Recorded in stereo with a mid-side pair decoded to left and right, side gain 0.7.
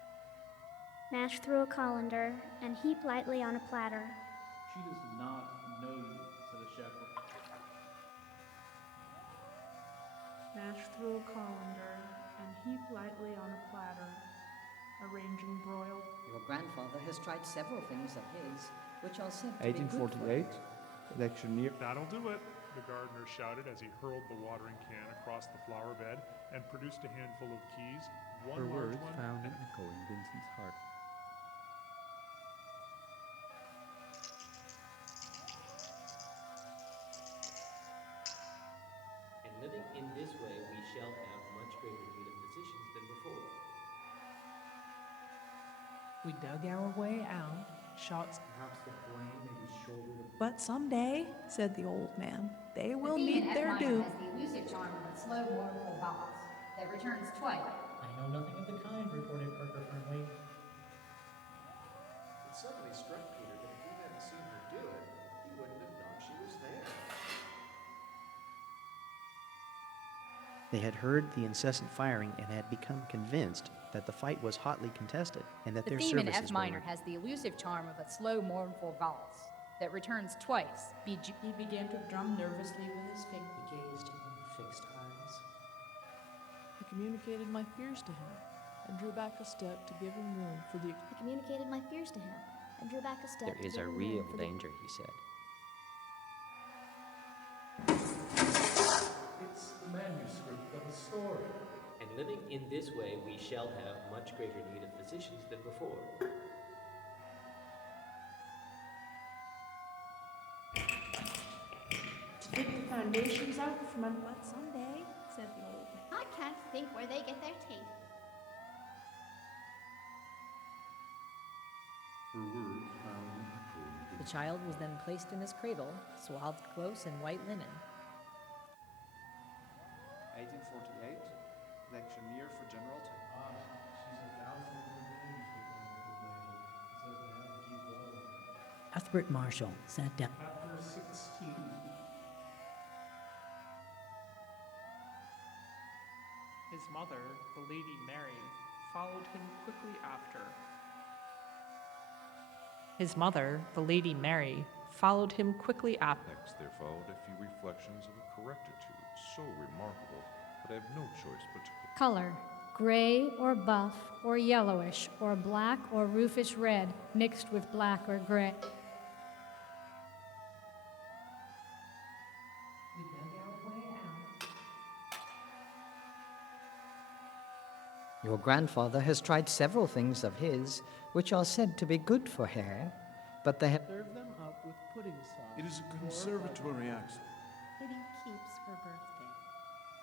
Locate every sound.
1.1 s a woman speaking: 45° left, 0.8 m
4.7 s a man speaking: 40° right, 2.5 m
7.2 s a splash: 30° left, 1.1 m
10.5 s a woman speaking: 45° right, 2 m
16.3 s a man speaking: 45° right, 2 m
19.6 s a man speaking: 50° right, 0.6 m
21.8 s a man speaking: 55° left, 1.2 m
28.6 s a man speaking: 50° right, 0.6 m
34.1 s typing on a keyboard: 65° left, 9.5 m
39.4 s a man speaking: 35° right, 3.5 m
46.2 s a woman speaking: 35° left, 1.3 m
48.5 s a man speaking: 20° right, 3.5 m
50.4 s a woman speaking: 25° left, 0.8 m
53.0 s a woman speaking: 25° left, 7.5 m
58.0 s a man speaking: 30° right, 5.5 m
62.4 s a man speaking: 70° right, 4 m
66.8 s dishes clattering: 25° right, 7 m
70.7 s a man speaking: 40° right, 0.5 m
75.9 s a woman speaking: 20° right, 1.0 m
81.4 s a woman speaking: 55° left, 2 m
83.6 s a woman speaking: 60° left, 3.5 m
86.8 s a woman speaking: 35° left, 0.6 m
91.1 s a woman speaking: 35° left, 1.2 m
93.5 s a man speaking: 15° right, 0.6 m
97.8 s crushing: 55° left, 1.9 m
99.4 s a man speaking: 5° left, 6.5 m
102.0 s a man speaking: 5° left, 4 m
106.2 s tapping: 30° left, 3 m
110.7 s a pop: 60° left, 5.5 m
112.4 s a woman speaking: 10° right, 3 m
114.2 s a woman speaking: 50° left, 1.7 m
116.1 s a woman speaking: 55° left, 2 m
122.3 s a man speaking: 35° right, 3.5 m
124.2 s a man speaking: 10° left, 0.7 m
130.3 s a man speaking: 40° left, 2.5 m
133.3 s a man speaking: 70° left, 8 m
138.9 s a man speaking: 45° left, 0.8 m
140.4 s a man speaking: 30° left, 9 m
146.7 s a woman speaking: 35° left, 1.8 m
153.0 s a woman speaking: 55° right, 0.6 m
156.3 s a man speaking: 40° left, 1.2 m
162.0 s a woman speaking: 60° left, 0.6 m
168.6 s a cowbell: 15° right, 1.4 m
172.9 s a woman speaking: 20° left, 8 m
174.4 s a clap: 10° right, 7 m
178.2 s a man speaking: 45° left, 0.5 m
183.9 s a woman speaking: 25° right, 1.0 m
185.6 s a man speaking: 20° left, 1.7 m
187.8 s a woman speaking: 45° left, 1.8 m